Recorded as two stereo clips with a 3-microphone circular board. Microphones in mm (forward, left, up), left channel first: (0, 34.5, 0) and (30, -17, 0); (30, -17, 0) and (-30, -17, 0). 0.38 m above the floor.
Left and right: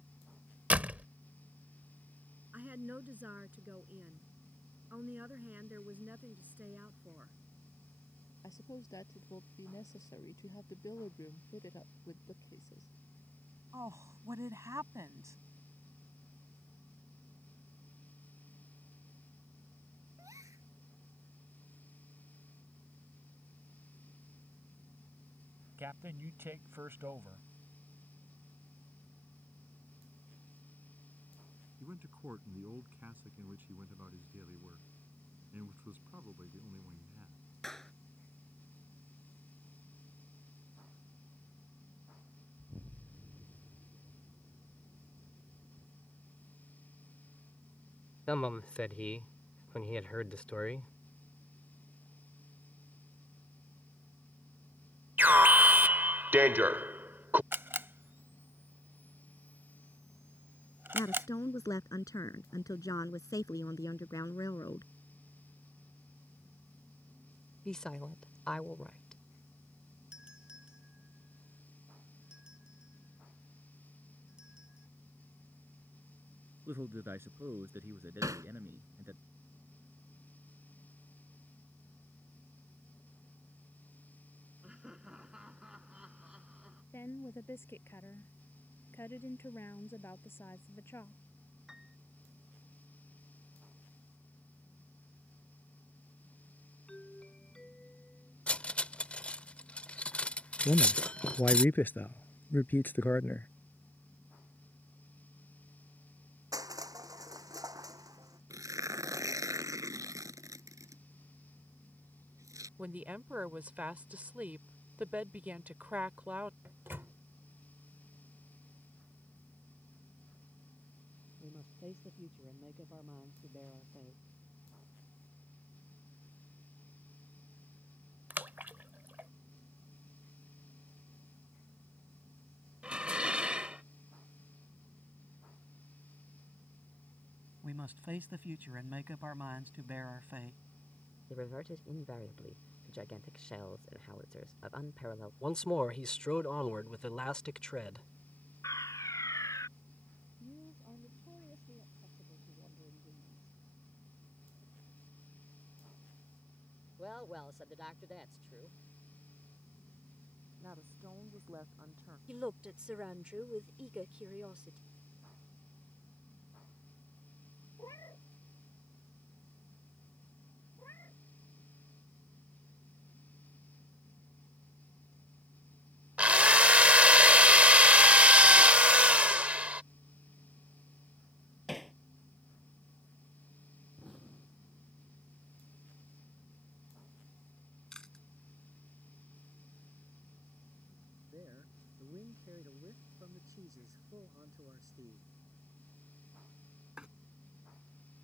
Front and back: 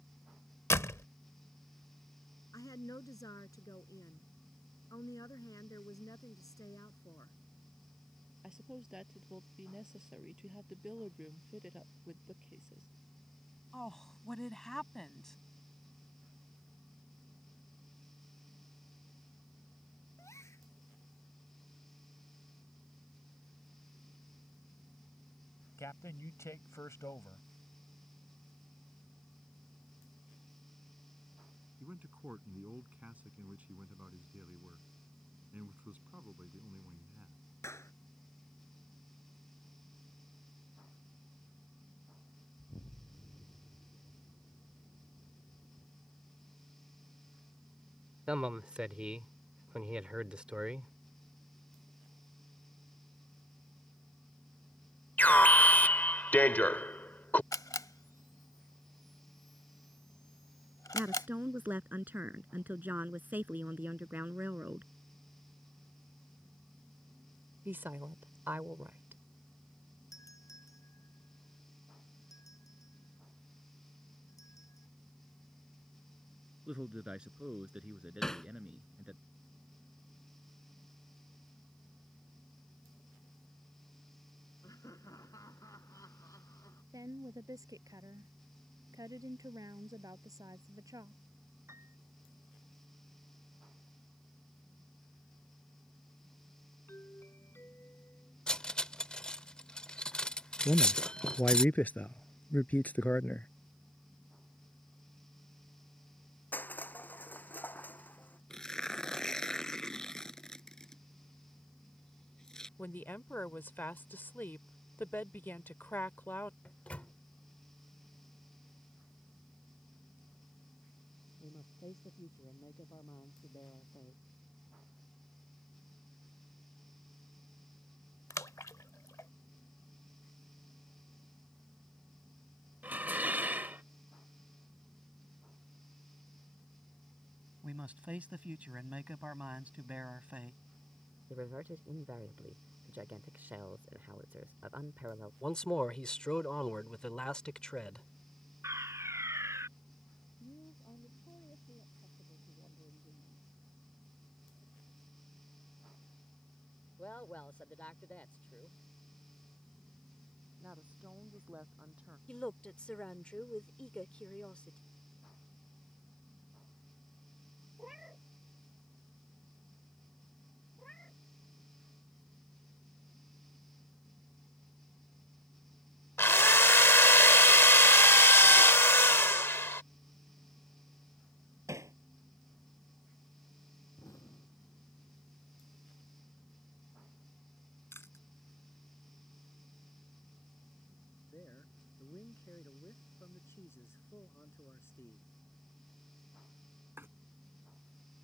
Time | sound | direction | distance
0.7 | a door slam | straight ahead | ?
2.5 | a woman speaking | straight ahead | ?
8.4 | a woman speaking | 100° left | ?
13.7 | a woman speaking | 85° right | ?
20.2 | a gasp | 35° right | ?
25.8 | a man speaking | 20° right | ?
31.8 | a man speaking | 115° right | ?
37.6 | a clap | 35° left | ?
42.6 | an explosion | 15° left | ?
48.3 | a man speaking | 145° left | ?
55.2 | an alarm | 35° right | ?
57.5 | a camera shutter | 5° right | ?
60.9 | a woman speaking | 120° left | ?
67.7 | a woman speaking | 170° right | ?
70.1 | a doorbell | 15° left | ?
76.7 | a man speaking | 110° right | ?
78.2 | hammering | 85° right | ?
84.6 | laughter | 20° left | ?
86.9 | a woman speaking | 165° left | ?
91.7 | a piano | 140° right | ?
96.9 | a doorbell | 45° left | ?
98.5 | cutlery clinking | 65° left | ?
100.7 | a man speaking | 60° left | ?
106.5 | crushing | 60° right | ?
108.5 | tearing paper | 80° right | ?
112.8 | a woman speaking | 15° right | ?
116.7 | a microwave | 50° right | ?
121.4 | a man speaking | 20° left | ?
128.3 | a splash | 5° right | ?
132.8 | dishes clattering | 130° right | ?
137.6 | a man speaking | 115° right | ?
141.3 | a man speaking | straight behind | ?
145.4 | a man speaking | 60° left | ?
148.6 | a fire alarm | 145° left | ?
150.4 | a woman speaking | 30° left | ?
157.0 | a woman speaking | 25° left | ?
160.6 | a woman speaking | 115° right | ?
162.3 | a woman speaking | 30° right | ?
167.8 | a cat meowing | 100° left | ?
170.8 | a cat meowing | 75° left | ?
176.2 | a drill | 5° right | ?
181.7 | hammering | 150° right | ?
184.0 | an explosion | 25° left | ?
187.9 | chewing | 40° left | ?
191.3 | a man speaking | 45° right | ?
197.0 | a running tap | 135° right | ?